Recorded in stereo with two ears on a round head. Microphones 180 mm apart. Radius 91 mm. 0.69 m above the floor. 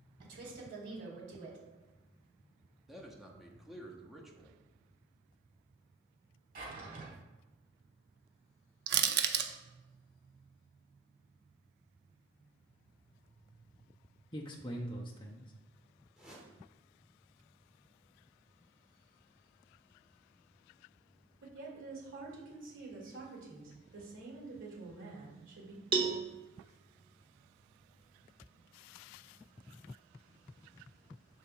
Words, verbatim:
A twist of the lever would do it. That is not made clear in the ritual. He explained those things. But yet it is hard to conceive that Socrates, the same individual man, should be...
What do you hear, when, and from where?
0.2 s a woman speaking: 60° right (ahead or behind), 2.5 m
2.9 s a man speaking: centre (ahead or behind), 0.9 m
6.5 s a drawer: 50° right (ahead or behind), 2.5 m
8.9 s crushing: 55° right (ahead or behind), 0.6 m
14.3 s a man speaking: 25° left (ahead or behind), 0.6 m
16.2 s a whoosh: 5° right (ahead or behind), 1.3 m
21.4 s a woman speaking: 70° right (ahead or behind), 2.5 m
25.9 s a cowbell: 25° right (ahead or behind), 0.7 m